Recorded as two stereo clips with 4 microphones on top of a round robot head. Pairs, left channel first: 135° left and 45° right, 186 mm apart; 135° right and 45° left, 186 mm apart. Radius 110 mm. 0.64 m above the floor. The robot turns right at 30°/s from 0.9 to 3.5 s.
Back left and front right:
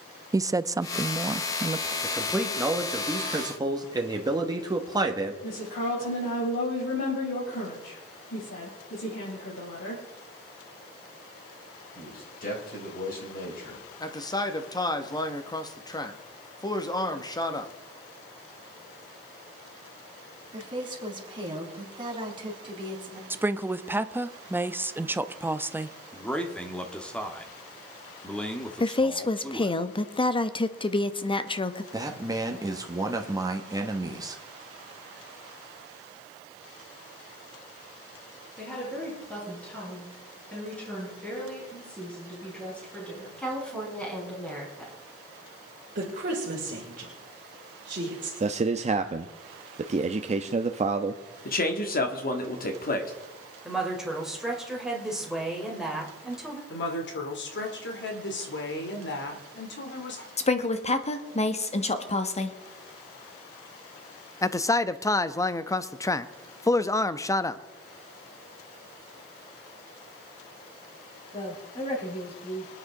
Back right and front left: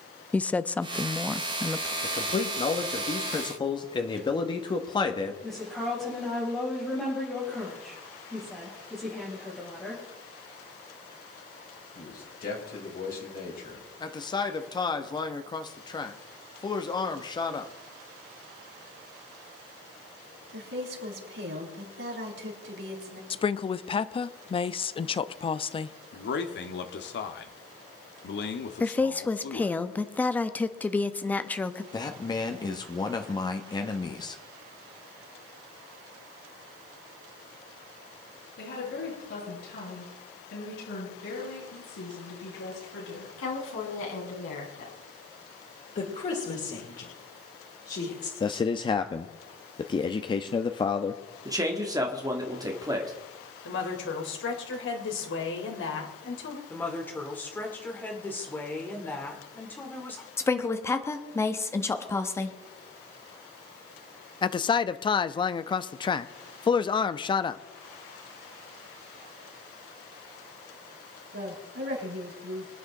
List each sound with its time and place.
0.3 s a woman speaking: 70° right, 0.5 m; by 1.9 s 35° right, 0.5 m
2.0 s a man speaking: 135° right, 1.3 m; by 5.3 s 95° right, 1.3 m
5.4 s a woman speaking: 135° left, 5.5 m
11.9 s a man speaking: straight behind, 4.5 m
14.0 s a man speaking: 175° right, 1.3 m
20.5 s a woman speaking: 20° left, 4.5 m
23.3 s a woman speaking: 110° right, 0.6 m
26.1 s a man speaking: 140° right, 1.3 m
28.8 s a woman speaking: 150° left, 0.8 m
31.9 s a man speaking: 95° right, 1.3 m
38.6 s a woman speaking: 140° right, 9.5 m
43.4 s a woman speaking: 140° right, 5.5 m
46.0 s a woman speaking: 85° right, 2.5 m
48.4 s a man speaking: 80° right, 0.7 m
51.5 s a man speaking: 110° left, 1.7 m
53.6 s a woman speaking: 130° right, 3 m
56.7 s a woman speaking: 145° left, 2.5 m
60.4 s a woman speaking: 155° left, 1.3 m
64.4 s a man speaking: 170° right, 0.5 m
71.3 s a woman speaking: 75° left, 4.5 m